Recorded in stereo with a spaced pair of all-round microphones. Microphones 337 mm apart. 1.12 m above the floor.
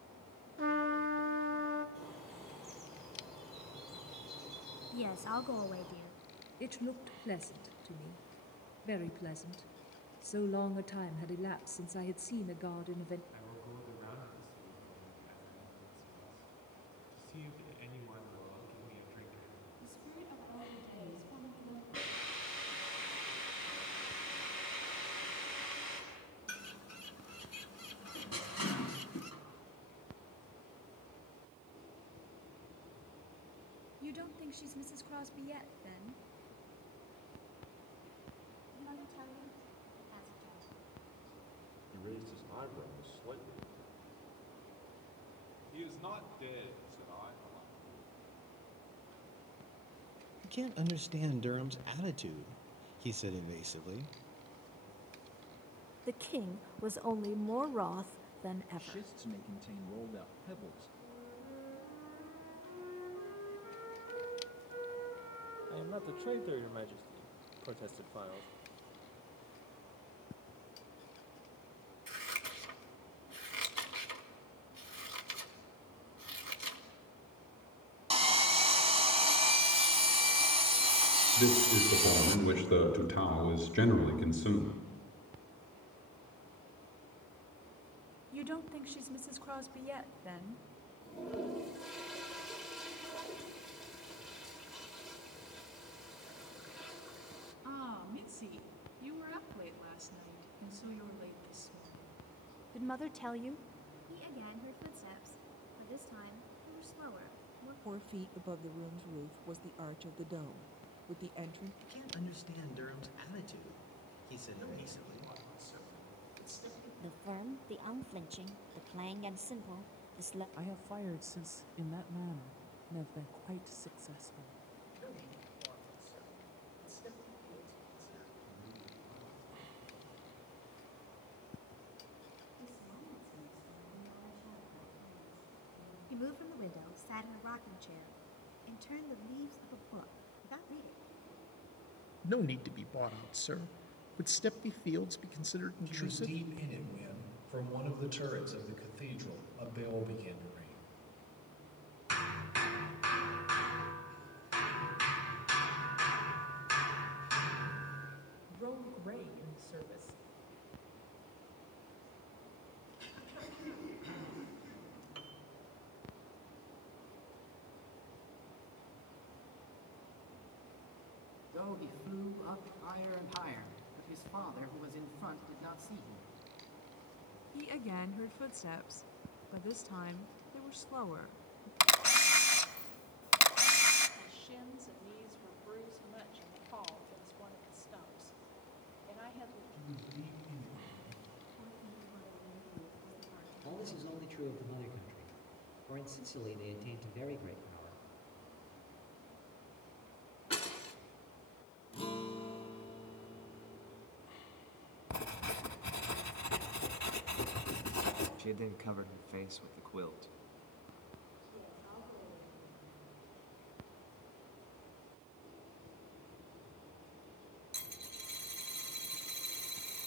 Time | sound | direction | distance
0.6 | a trumpet | 35° right (ahead or behind) | 3 m
1.9 | a bird | centre (ahead or behind) | 9 m
4.9 | a woman speaking | 50° left (ahead or behind) | 0.6 m
6.6 | a woman speaking | 30° left (ahead or behind) | 0.9 m
13.3 | a man speaking | 60° right (ahead or behind) | 5.5 m
19.8 | a woman speaking | 55° right (ahead or behind) | 7 m
21.9 | a hiss | 35° right (ahead or behind) | 10 m
26.5 | a bird | 45° left (ahead or behind) | 1.2 m
28.3 | crushing | 85° right | 6.5 m
34.0 | a woman speaking | 25° right (ahead or behind) | 1.1 m
38.7 | a woman speaking | 15° right (ahead or behind) | 6.5 m
41.9 | a man speaking | 15° right (ahead or behind) | 3 m
45.7 | a man speaking | 20° right (ahead or behind) | 3 m
50.4 | a man speaking | 20° right (ahead or behind) | 0.6 m
56.1 | a woman speaking | 5° right (ahead or behind) | 0.5 m
58.8 | a man speaking | centre (ahead or behind) | 1.2 m
61.0 | a flute | 80° right | 7.5 m
65.7 | a man speaking | 15° right (ahead or behind) | 0.8 m
72.1 | scissors | 75° right (ahead or behind) | 2 m
78.1 | sawing | 15° right (ahead or behind) | 1.5 m
81.4 | a man speaking | 35° left (ahead or behind) | 2.0 m
88.3 | a woman speaking | 5° right (ahead or behind) | 1.3 m
91.0 | a toilet flushing | centre (ahead or behind) | 2.5 m
97.6 | a woman speaking | 50° right (ahead or behind) | 2.5 m
102.7 | a woman speaking | centre (ahead or behind) | 0.6 m
104.1 | a woman speaking | 45° right (ahead or behind) | 1.5 m
107.8 | a woman speaking | 15° right (ahead or behind) | 0.6 m
111.8 | a man speaking | 45° left (ahead or behind) | 1.6 m
114.5 | a man speaking | 55° right (ahead or behind) | 5.5 m
117.0 | a woman speaking | 20° right (ahead or behind) | 0.7 m
120.6 | a woman speaking | 10° right (ahead or behind) | 0.7 m
125.0 | a man speaking | 5° left (ahead or behind) | 5.5 m
128.5 | a man speaking | 60° right (ahead or behind) | 9 m
132.6 | a woman speaking | 55° right (ahead or behind) | 4 m
136.1 | a woman speaking | 55° left (ahead or behind) | 1.0 m
142.2 | a man speaking | 35° left (ahead or behind) | 0.6 m
145.9 | a man speaking | 25° right (ahead or behind) | 6 m
152.1 | hammering | 45° right (ahead or behind) | 1.9 m
158.5 | a woman speaking | 35° right (ahead or behind) | 4 m
162.9 | throat clearing | 35° right (ahead or behind) | 7.5 m
165.2 | a piano | 45° right (ahead or behind) | 1.5 m
171.5 | a man speaking | 55° right (ahead or behind) | 2.5 m
177.5 | a woman speaking | 60° left (ahead or behind) | 0.5 m
181.8 | a camera shutter | 55° left (ahead or behind) | 0.9 m
184.2 | a woman speaking | centre (ahead or behind) | 3 m
189.7 | a man speaking | 50° right (ahead or behind) | 5.5 m
191.6 | a woman speaking | 75° right (ahead or behind) | 7 m
193.6 | a man speaking | 15° left (ahead or behind) | 3.5 m
200.5 | breaking glass | 15° left (ahead or behind) | 2.5 m
201.9 | a guitar | 15° left (ahead or behind) | 0.8 m
205.1 | writing | 55° left (ahead or behind) | 1.2 m
208.4 | a man speaking | 65° right (ahead or behind) | 1.1 m
211.5 | a woman speaking | 45° right (ahead or behind) | 4 m
217.7 | a dropped coin | 55° right (ahead or behind) | 1.3 m